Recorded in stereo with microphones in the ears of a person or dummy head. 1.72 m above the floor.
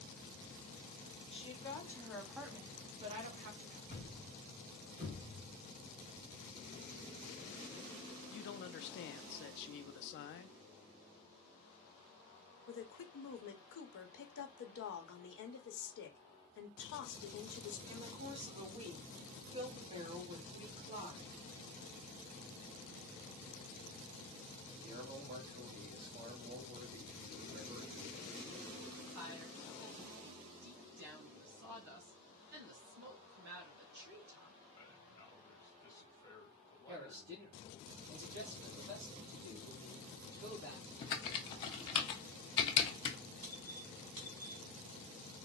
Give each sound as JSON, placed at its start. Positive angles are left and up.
{"t": 1.3, "sound": "a woman speaking", "side_deg": 30, "distance_m": 1.1}
{"t": 3.9, "sound": "a thud", "side_deg": -35, "distance_m": 1.8}
{"t": 8.3, "sound": "a man speaking", "side_deg": 55, "distance_m": 0.6}
{"t": 12.7, "sound": "a woman speaking", "side_deg": 65, "distance_m": 1.0}
{"t": 17.9, "sound": "a woman speaking", "side_deg": -35, "distance_m": 1.2}
{"t": 24.7, "sound": "a man speaking", "side_deg": -40, "distance_m": 1.6}
{"t": 29.1, "sound": "a woman speaking", "side_deg": -60, "distance_m": 1.6}
{"t": 34.8, "sound": "a man speaking", "side_deg": 20, "distance_m": 1.1}
{"t": 36.9, "sound": "a man speaking", "side_deg": -60, "distance_m": 1.7}
{"t": 41.0, "sound": "typing on a keyboard", "side_deg": 25, "distance_m": 0.6}
{"t": 43.4, "sound": "a squeak", "side_deg": -20, "distance_m": 0.7}